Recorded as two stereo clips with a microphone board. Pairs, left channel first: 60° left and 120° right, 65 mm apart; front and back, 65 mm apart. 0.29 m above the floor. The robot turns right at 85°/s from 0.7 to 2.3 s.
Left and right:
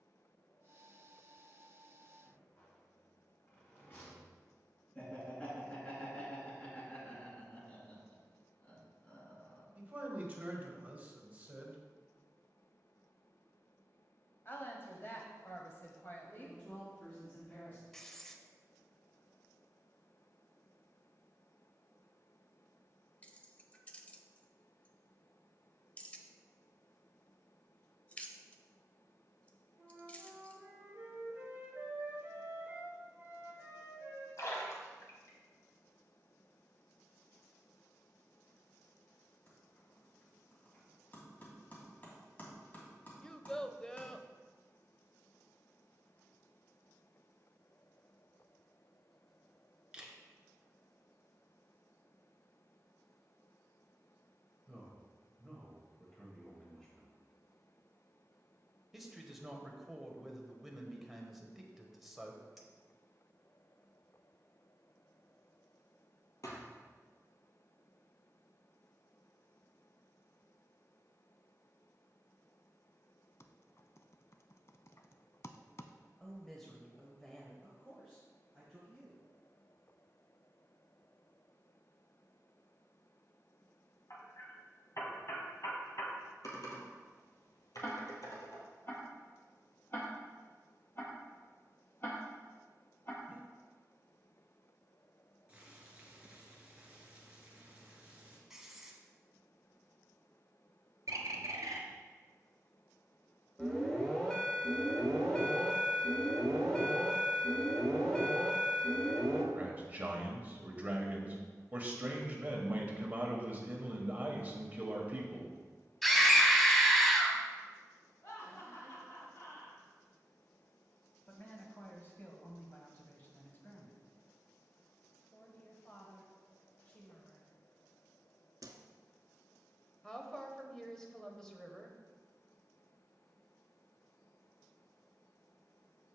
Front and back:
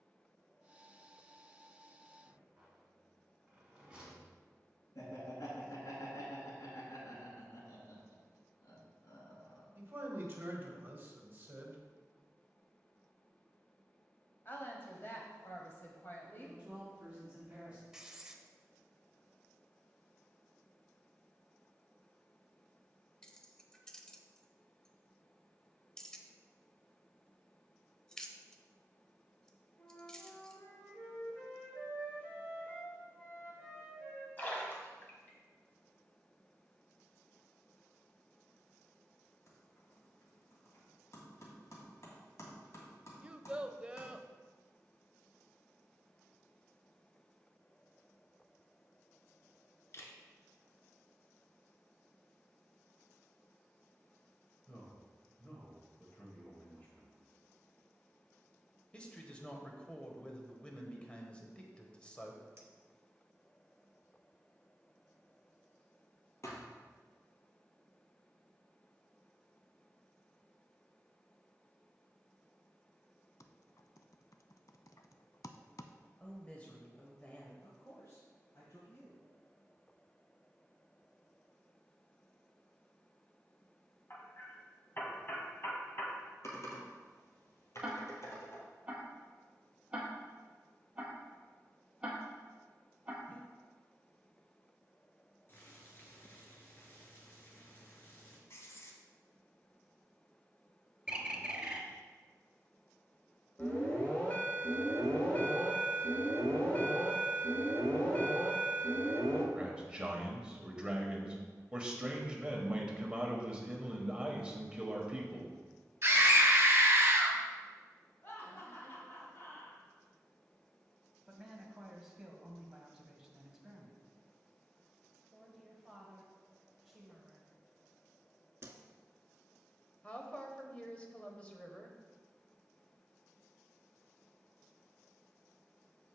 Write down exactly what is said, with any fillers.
He finally turned to us and said, "I'll answer that," Barbara said quietly. Twelve persons in Paris. You go, girl. No, no, returned the old Englishman. History does not record whether the women became as addicted to soap. Oh, misery, oh, Van, of course, I took you. Perhaps giants or dragons or strange men might come out of this inland ice and kill our people. But man acquires skill only by observation and experiment. Poor dear father, she murmured. How far from here is Columbus River?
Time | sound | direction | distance
2.2 | a rattle | 105° left | 3 m
5.0 | laughter | 10° right | 3.5 m
9.8 | a man speaking | 165° right | 1.5 m
14.4 | a woman speaking | 30° left | 1.3 m
16.4 | a woman speaking | 110° left | 3.5 m
17.9 | writing | 125° left | 0.7 m
23.2 | keys jangling | 60° left | 0.7 m
29.8 | a flute | 65° right | 2.5 m
34.4 | a splash | 50° left | 1.5 m
39.5 | typing on a keyboard | 10° left | 2.5 m
43.2 | a child speaking | 125° left | 0.5 m
49.9 | a camera shutter | 45° right | 1.3 m
54.7 | a man speaking | 10° right | 1.7 m
58.9 | a man speaking | 40° right | 1.1 m
62.6 | a clink | 150° left | 1.1 m
66.4 | a thud | 35° left | 1.9 m
73.4 | typing on a keyboard | 20° left | 0.5 m
76.2 | a woman speaking | 15° right | 1.2 m
77.6 | a man speaking | 35° right | 3 m
84.1 | hammering | 45° left | 1.8 m
86.4 | typing on a keyboard | 35° left | 2 m
87.8 | ticking | 110° left | 2 m
93.3 | breathing | 65° right | 0.7 m
95.5 | boiling | 55° right | 2 m
98.5 | writing | 40° right | 1.1 m
101.1 | a bird | 105° right | 1.2 m
103.6 | an alarm | 10° right | 2 m
109.5 | a man speaking | 130° right | 1.3 m
116.0 | a scream | 145° left | 1.7 m
118.2 | laughter | 35° left | 2.5 m
121.3 | a man speaking | 100° left | 1.5 m
125.3 | a woman speaking | 100° left | 1.0 m
128.6 | a whoosh | 135° right | 0.9 m
130.0 | a woman speaking | straight ahead | 0.9 m